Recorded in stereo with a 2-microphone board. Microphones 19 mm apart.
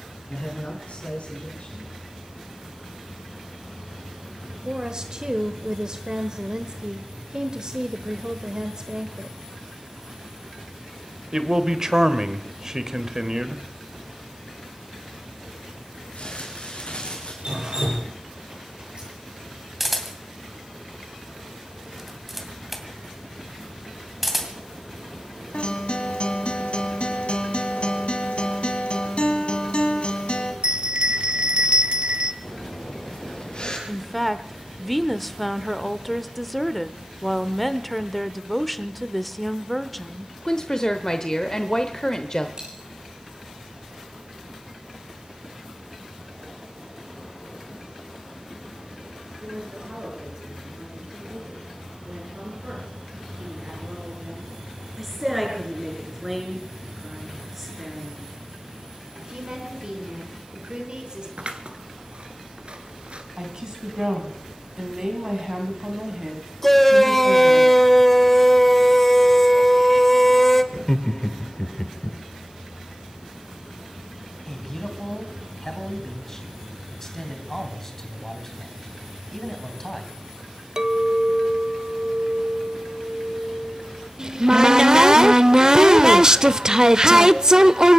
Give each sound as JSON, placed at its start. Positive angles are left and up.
{"t": 0.3, "sound": "a man speaking", "side_deg": 75, "distance_m": 4.5}
{"t": 4.6, "sound": "a woman speaking", "side_deg": -40, "distance_m": 1.0}
{"t": 11.3, "sound": "a man speaking", "side_deg": -30, "distance_m": 1.3}
{"t": 16.1, "sound": "crumpling", "side_deg": 80, "distance_m": 4.5}
{"t": 17.4, "sound": "dripping", "side_deg": -45, "distance_m": 8.0}
{"t": 19.8, "sound": "a camera shutter", "side_deg": -10, "distance_m": 2.5}
{"t": 25.5, "sound": "a guitar", "side_deg": 60, "distance_m": 1.7}
{"t": 30.6, "sound": "a bell", "side_deg": -60, "distance_m": 0.8}
{"t": 32.4, "sound": "breathing", "side_deg": 50, "distance_m": 6.0}
{"t": 33.9, "sound": "a woman speaking", "side_deg": 0, "distance_m": 0.8}
{"t": 40.5, "sound": "a woman speaking", "side_deg": 30, "distance_m": 1.0}
{"t": 42.6, "sound": "a dropped coin", "side_deg": -45, "distance_m": 8.0}
{"t": 49.4, "sound": "a man speaking", "side_deg": -60, "distance_m": 8.0}
{"t": 55.0, "sound": "a woman speaking", "side_deg": -10, "distance_m": 5.5}
{"t": 59.1, "sound": "a woman speaking", "side_deg": -45, "distance_m": 4.5}
{"t": 61.4, "sound": "scissors", "side_deg": -65, "distance_m": 1.2}
{"t": 63.4, "sound": "a woman speaking", "side_deg": -40, "distance_m": 3.0}
{"t": 66.6, "sound": "a shout", "side_deg": 5, "distance_m": 1.5}
{"t": 70.7, "sound": "laughter", "side_deg": 25, "distance_m": 1.0}
{"t": 74.5, "sound": "a man speaking", "side_deg": 20, "distance_m": 3.0}
{"t": 80.8, "sound": "a clink", "side_deg": -30, "distance_m": 0.9}
{"t": 84.2, "sound": "a cupboard door", "side_deg": -35, "distance_m": 0.5}